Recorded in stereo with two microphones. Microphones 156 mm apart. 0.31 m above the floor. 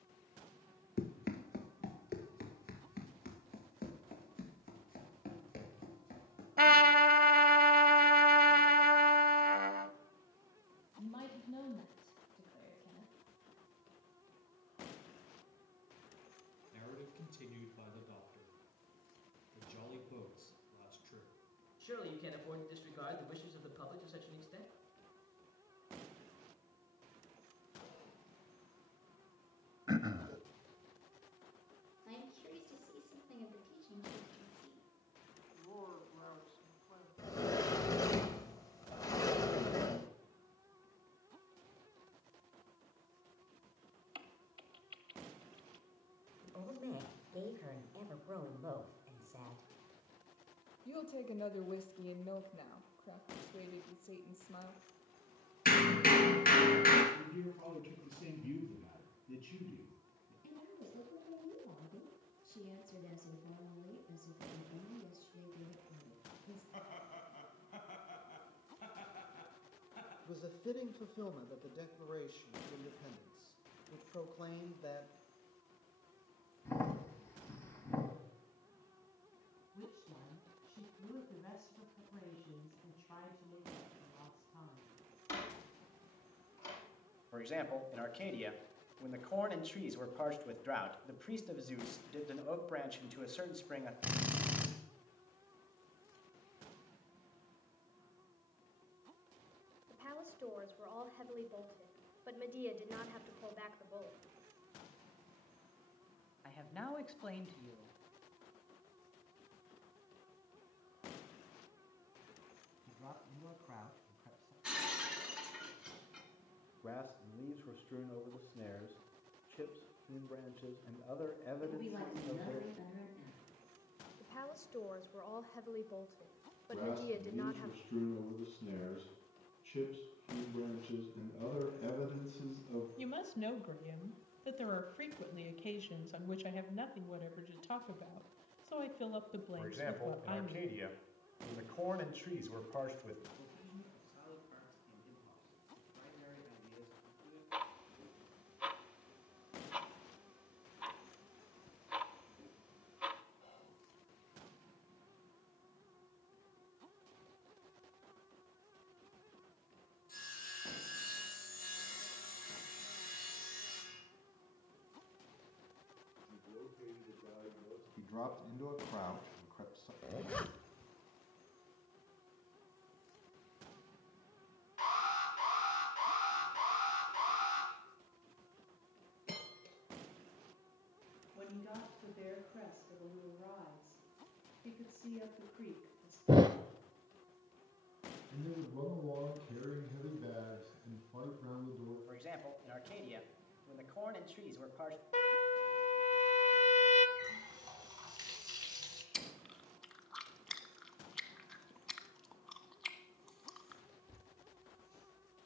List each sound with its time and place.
1.0 s running footsteps: 80° left, 1.3 m; by 6.5 s 65° left (ahead or behind), 5 m
6.6 s a trumpet: 75° right (ahead or behind), 0.7 m
11.0 s a woman speaking: 30° left (ahead or behind), 1.8 m
16.7 s a man speaking: 70° left (ahead or behind), 2.5 m
21.8 s a man speaking: 25° left (ahead or behind), 3 m
27.8 s whispering: 15° left (ahead or behind), 7 m
29.9 s throat clearing: 25° right (ahead or behind), 0.6 m
32.0 s a woman speaking: 5° right (ahead or behind), 6.5 m
35.5 s a woman speaking: 35° left (ahead or behind), 2 m
37.2 s a sliding door: 20° left (ahead or behind), 1.0 m
44.1 s a crack: 35° right (ahead or behind), 0.8 m
46.4 s a woman speaking: 20° right (ahead or behind), 1.5 m
50.9 s a woman speaking: 35° left (ahead or behind), 1.1 m
55.6 s hammering: 70° left (ahead or behind), 2.5 m
57.1 s a man speaking: 70° left (ahead or behind), 7 m
60.4 s a woman speaking: 65° left (ahead or behind), 3.5 m
66.7 s laughter: 60° left (ahead or behind), 2.5 m
70.2 s a man speaking: 30° left (ahead or behind), 0.9 m
76.7 s a crack: 15° left (ahead or behind), 2 m
79.7 s a woman speaking: 15° left (ahead or behind), 3 m
85.3 s a door slam: 15° left (ahead or behind), 8 m
87.3 s a man speaking: 5° left (ahead or behind), 1.8 m
94.0 s a drill: 10° right (ahead or behind), 1.4 m
99.9 s a woman speaking: 15° right (ahead or behind), 1.0 m
106.4 s a man speaking: 5° left (ahead or behind), 1.4 m
112.9 s a man speaking: centre (ahead or behind), 1.6 m
114.6 s breaking glass: 5° right (ahead or behind), 2 m
116.8 s a man speaking: 15° left (ahead or behind), 1.1 m
121.6 s a woman speaking: 5° left (ahead or behind), 7 m
124.2 s a woman speaking: 20° left (ahead or behind), 0.9 m
126.7 s a man speaking: 45° left (ahead or behind), 4 m
133.0 s a woman speaking: 50° left (ahead or behind), 1.4 m
139.6 s a man speaking: 15° left (ahead or behind), 1.9 m
143.4 s a man speaking: 60° left (ahead or behind), 4 m
147.5 s ticking: 5° right (ahead or behind), 0.6 m
153.4 s whispering: 40° left (ahead or behind), 1.7 m
160.1 s sawing: 70° left (ahead or behind), 4 m
166.2 s a man speaking: 15° left (ahead or behind), 7 m
168.0 s a man speaking: 30° left (ahead or behind), 2.0 m
170.0 s a zipper: 10° left (ahead or behind), 0.7 m
174.8 s an alarm: 55° left (ahead or behind), 5 m
179.3 s a bell: 70° left (ahead or behind), 2.5 m
181.3 s a woman speaking: 10° left (ahead or behind), 5 m
186.3 s a thud: 25° right (ahead or behind), 0.7 m
188.3 s a man speaking: 35° right (ahead or behind), 2 m
192.1 s a man speaking: 5° right (ahead or behind), 1.7 m
195.1 s a trumpet: 45° left (ahead or behind), 1.0 m
197.2 s a running tap: 25° right (ahead or behind), 2.0 m
199.1 s chewing: 5° left (ahead or behind), 1.2 m
204.1 s laughter: 15° left (ahead or behind), 8 m